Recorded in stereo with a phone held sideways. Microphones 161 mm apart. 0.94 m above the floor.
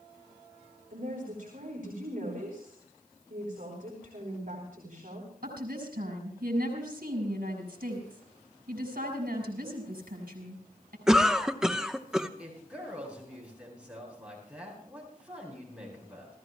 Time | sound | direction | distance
0.9 | a woman speaking | 55° right (ahead or behind) | 4 m
5.4 | a woman speaking | 70° right (ahead or behind) | 5.5 m
11.1 | a cough | 5° right (ahead or behind) | 0.8 m
12.4 | a woman speaking | 5° right (ahead or behind) | 8 m